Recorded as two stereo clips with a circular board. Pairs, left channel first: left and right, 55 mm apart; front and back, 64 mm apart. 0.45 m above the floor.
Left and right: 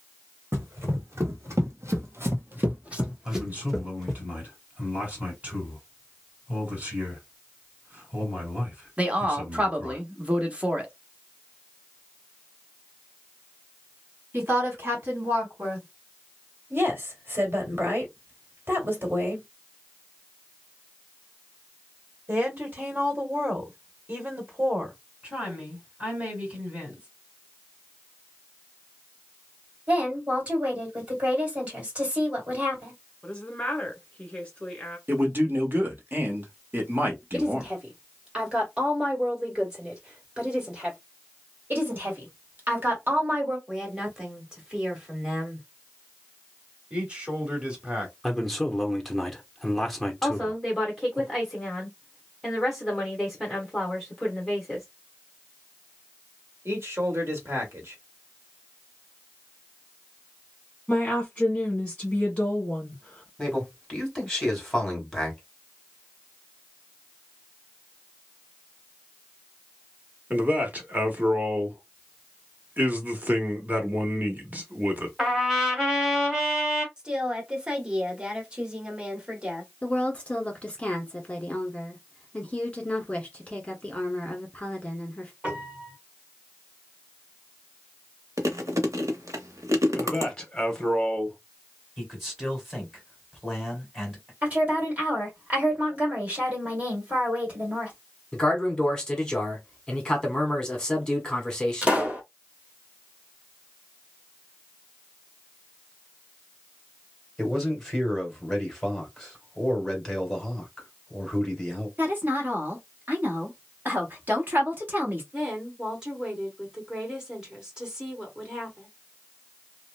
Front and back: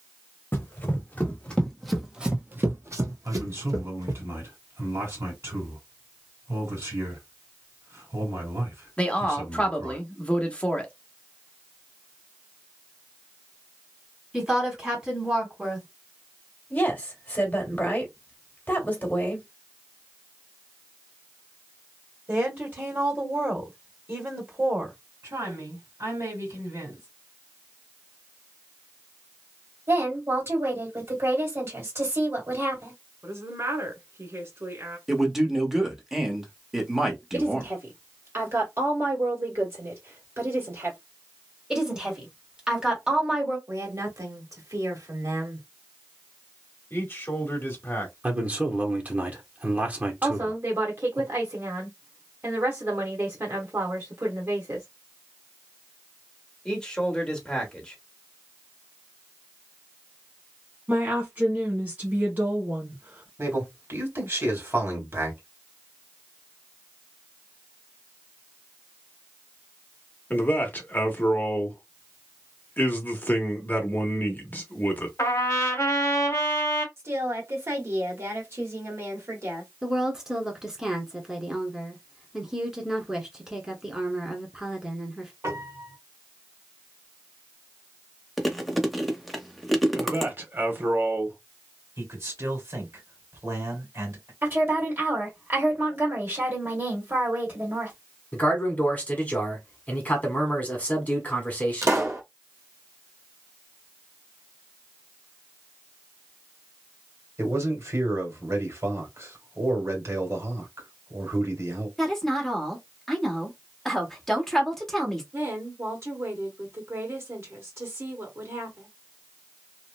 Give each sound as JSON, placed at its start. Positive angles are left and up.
{"t": 0.5, "sound": "running footsteps", "azimuth_deg": -55, "distance_m": 1.4}
{"t": 3.2, "sound": "a man speaking", "azimuth_deg": -150, "distance_m": 2.0}
{"t": 9.0, "sound": "a man speaking", "azimuth_deg": -50, "distance_m": 0.8}
{"t": 14.3, "sound": "a woman speaking", "azimuth_deg": -110, "distance_m": 1.7}
{"t": 16.7, "sound": "a woman speaking", "azimuth_deg": -60, "distance_m": 1.5}
{"t": 22.3, "sound": "a woman speaking", "azimuth_deg": -140, "distance_m": 1.5}
{"t": 25.2, "sound": "a woman speaking", "azimuth_deg": -150, "distance_m": 2.0}
{"t": 29.9, "sound": "a woman speaking", "azimuth_deg": -150, "distance_m": 2.0}
{"t": 33.2, "sound": "a woman speaking", "azimuth_deg": 155, "distance_m": 1.6}
{"t": 35.1, "sound": "a man speaking", "azimuth_deg": -100, "distance_m": 1.0}
{"t": 37.3, "sound": "a woman speaking", "azimuth_deg": -160, "distance_m": 1.9}
{"t": 41.7, "sound": "a woman speaking", "azimuth_deg": -110, "distance_m": 1.6}
{"t": 43.7, "sound": "a woman speaking", "azimuth_deg": -165, "distance_m": 1.6}
{"t": 46.9, "sound": "a man speaking", "azimuth_deg": -30, "distance_m": 1.3}
{"t": 48.2, "sound": "a man speaking", "azimuth_deg": 175, "distance_m": 0.8}
{"t": 50.2, "sound": "a woman speaking", "azimuth_deg": -175, "distance_m": 1.0}
{"t": 56.6, "sound": "a man speaking", "azimuth_deg": -75, "distance_m": 1.2}
{"t": 60.9, "sound": "a woman speaking", "azimuth_deg": 155, "distance_m": 1.5}
{"t": 63.4, "sound": "a man speaking", "azimuth_deg": 170, "distance_m": 1.8}
{"t": 70.3, "sound": "a man speaking", "azimuth_deg": -45, "distance_m": 1.0}
{"t": 75.2, "sound": "a trumpet", "azimuth_deg": -10, "distance_m": 1.0}
{"t": 77.0, "sound": "a woman speaking", "azimuth_deg": -160, "distance_m": 1.1}
{"t": 79.8, "sound": "a woman speaking", "azimuth_deg": 110, "distance_m": 1.2}
{"t": 85.4, "sound": "a piano", "azimuth_deg": -150, "distance_m": 2.0}
{"t": 88.4, "sound": "chewing", "azimuth_deg": -90, "distance_m": 0.8}
{"t": 90.0, "sound": "a man speaking", "azimuth_deg": 155, "distance_m": 1.2}
{"t": 92.0, "sound": "a man speaking", "azimuth_deg": -170, "distance_m": 2.0}
{"t": 94.4, "sound": "a woman speaking", "azimuth_deg": -140, "distance_m": 1.7}
{"t": 98.3, "sound": "a man speaking", "azimuth_deg": 35, "distance_m": 1.4}
{"t": 101.8, "sound": "a pop", "azimuth_deg": -150, "distance_m": 1.0}
{"t": 107.4, "sound": "a man speaking", "azimuth_deg": 175, "distance_m": 1.8}
{"t": 112.0, "sound": "a woman speaking", "azimuth_deg": -85, "distance_m": 1.2}
{"t": 115.3, "sound": "a woman speaking", "azimuth_deg": -165, "distance_m": 1.8}